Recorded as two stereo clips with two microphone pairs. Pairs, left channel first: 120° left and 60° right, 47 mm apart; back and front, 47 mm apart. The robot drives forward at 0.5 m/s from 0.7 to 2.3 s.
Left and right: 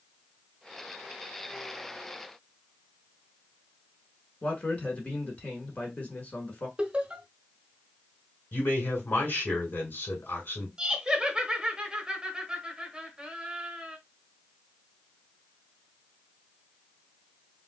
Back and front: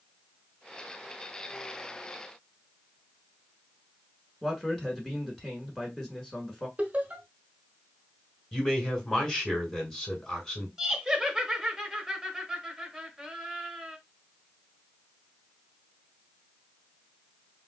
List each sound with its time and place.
4.4 s a man speaking: 105° left, 1.3 m
6.8 s laughter: 20° right, 1.0 m
8.5 s a man speaking: 125° left, 1.8 m
10.8 s laughter: 65° right, 0.9 m